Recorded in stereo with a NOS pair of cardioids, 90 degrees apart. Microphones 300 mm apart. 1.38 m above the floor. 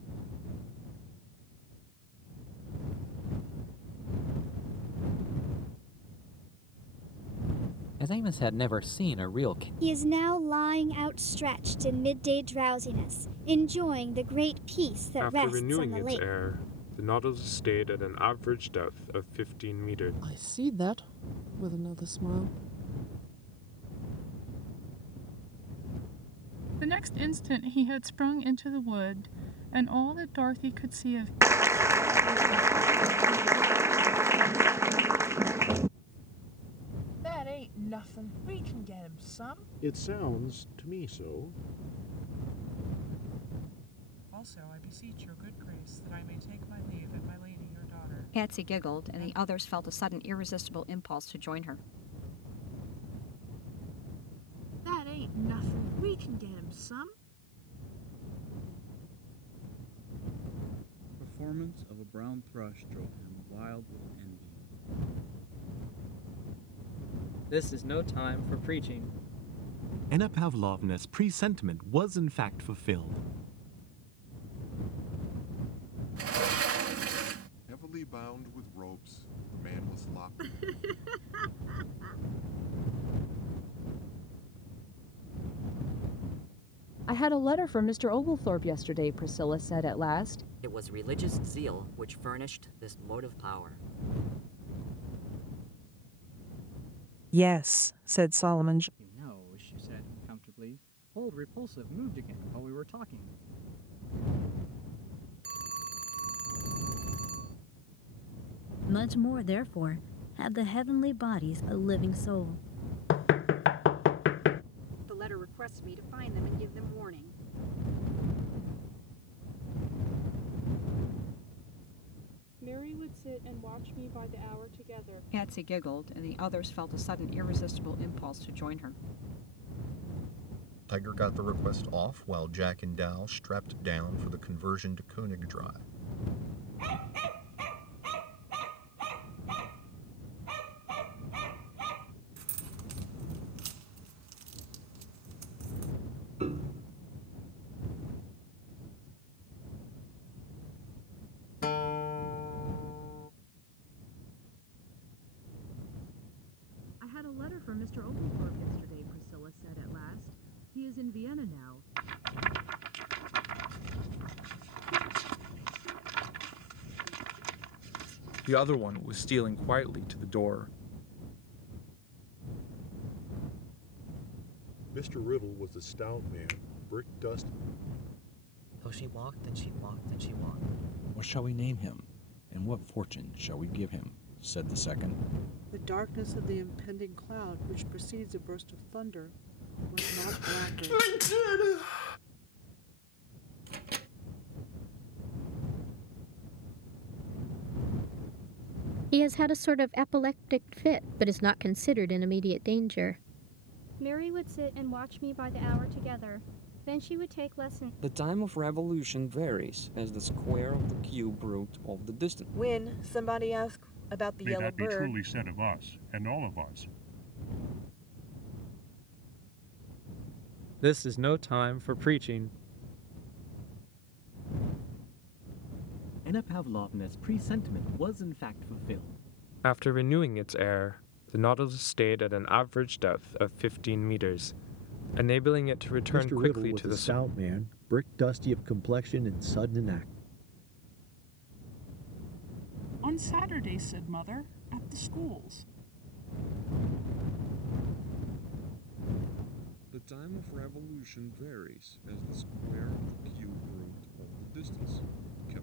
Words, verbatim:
As Amos had never seen a real king. He is now lying outstretched in midday drowsiness, enjoying the great peace that After rests on the lake. After renewing its air, the Nautilus stayed at an average depth of fifteen meters. I see that, with another smile. The next instant he had sprung into the wood, and all that Dorothy could see of That ain't nothing. We can get him some. It sounds to me so. Also, I beseech your good grace that I may take my leave of my lady your daughter. Patsy giggled, and the others felt a sudden irresistible impulse to join her. That ain't nothing. We can get him some. The performance of a brown thrush drove him wild with envy. This is no time for preaching. Anna Pavlovna's presentiment was in fact fulfilled. Heavily bound with ropes, the man was locked. I had a letter from Mister Oglethorpe yesterday, Priscilla said at last. It was religious zeal which furnished this motive power. Yes, said Solomon. You know, she said comfortably. Old Repulsive moved again while we were talking. Much more, therefore, have the heavenly bodies a living soul. The letter requests me to find them and give them warning. Mary would sit and watch me by the hour together. Patsy giggled, and the others felt a sudden irresistible impulse to join her. Tiger got the request off while Jack and Dal strapped down for the conversion to Koenig Drive. Mister Oglethorpe yesterday, Priscilla said at last. He is in Vienna now. The other one was stealing quietly to the door. Mister Riddle was a stout man, brick dust. So she walked and she walked and she walked. What shall we name him? And what fortune shall we give him? Said the second. The darkness of the impending cloud which precedes a burst of thunder was not granted. He has had a sort of epileptic fit, but is not considered in immediate danger. Mary would sit and watch me by the hour together. Then she would take lessons. The time of revolution varies as the square of the cube root of the distance. When somebody asks about the May yellow that be bird. Truly said of us, and all of us. This is no time for preaching. Anna Pavlovna's presentiment was in fact fulfilled. After renewing its air, the Nautilus stayed at an average depth of fifteen meters, enabling it to return Mister quickly was to the... Mister Riddle was a stout man, brick dusty of complexion and sudden in act. On Saturday, said Mother, at the schools. The time of revolution varies as the square of the cube root of the distance.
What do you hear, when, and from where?
8.0 s a man speaking: 15° left
9.8 s a woman speaking: 20° right
15.2 s a man speaking: 65° left
20.2 s a woman speaking: 15° right
26.8 s a woman speaking: 45° right
31.4 s a clap: 10° right
37.2 s a woman speaking: straight ahead
39.8 s a man speaking: 30° left
44.3 s a woman speaking: 60° right
48.3 s a woman speaking: 60° left
54.9 s a woman speaking: 70° right
61.1 s a man speaking: 70° right
67.5 s a man speaking: 35° left
70.1 s a man speaking: 70° right
76.2 s a sliding door: 50° right
77.7 s a man speaking: 55° left
80.4 s laughter: 50° right
87.1 s a woman speaking: 15° left
90.6 s a man speaking: 50° right
97.3 s a woman speaking: 5° right
99.0 s a man speaking: 50° right
105.4 s a phone ringing: 35° right
108.9 s a woman speaking: 45° left
113.1 s knocking: 40° left
115.1 s a woman speaking: 60° right
122.6 s a woman speaking: 20° right
125.3 s a woman speaking: 65° left
130.9 s a man speaking: 50° right
136.8 s a dog barking: 70° right
142.4 s keys jangling: 65° right
146.4 s a piano: 20° right
151.6 s a guitar: 30° left
157.0 s a woman speaking: 65° right
162.0 s a rattle: 70° right
168.5 s a man speaking: 45° left
174.9 s a man speaking: 35° left
176.5 s a finger snap: 65° left
178.8 s a man speaking: 55° right
181.2 s a man speaking: 20° left
185.7 s a woman speaking: 40° right
190.0 s a sneeze: 45° left
193.7 s a microwave: 30° right
199.1 s a woman speaking: 30° right
204.0 s a woman speaking: 55° right
208.0 s a man speaking: 20° right
212.6 s a woman speaking: straight ahead
214.4 s a man speaking: 30° right
220.8 s a man speaking: 40° right
226.2 s a man speaking: 50° left
229.6 s a man speaking: 65° left
236.1 s a man speaking: 40° right
243.0 s a woman speaking: 25° right
249.9 s a man speaking: 65° right